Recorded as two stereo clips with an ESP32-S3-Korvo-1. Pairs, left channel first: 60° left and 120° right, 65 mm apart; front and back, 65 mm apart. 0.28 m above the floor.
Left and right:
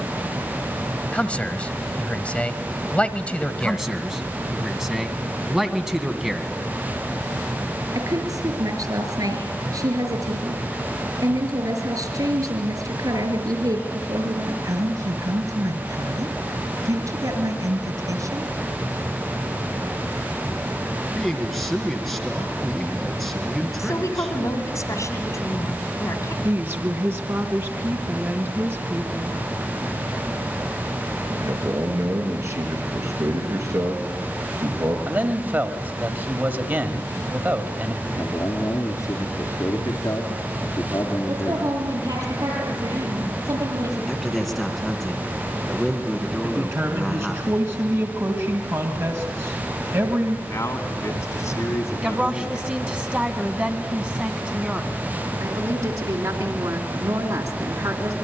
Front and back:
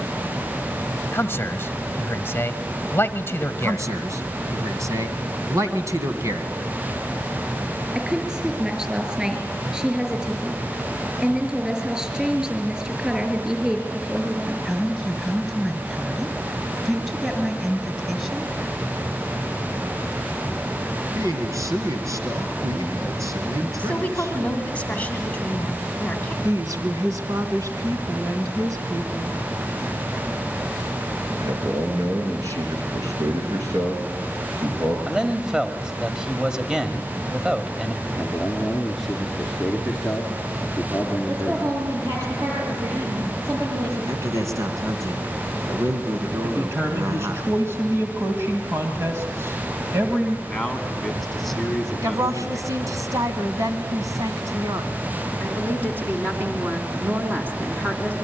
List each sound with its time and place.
1.1 s a man speaking: 5° left, 1.3 m
3.6 s a man speaking: 160° left, 1.9 m
8.0 s a woman speaking: 105° right, 6 m
14.7 s a woman speaking: 105° right, 3.5 m
21.1 s a man speaking: 145° left, 4 m
23.8 s a woman speaking: 60° left, 2 m
26.4 s a woman speaking: 170° right, 2.5 m
31.3 s a man speaking: 155° right, 6 m
35.1 s a man speaking: 115° right, 1.6 m
38.0 s a man speaking: 85° left, 3.5 m
41.3 s a woman speaking: 140° right, 8.5 m
44.1 s a man speaking: 150° left, 2.5 m
46.4 s a man speaking: 150° right, 2 m
50.5 s a man speaking: 85° left, 2.5 m
52.0 s a woman speaking: 170° left, 1.9 m
55.4 s a woman speaking: 125° right, 2.5 m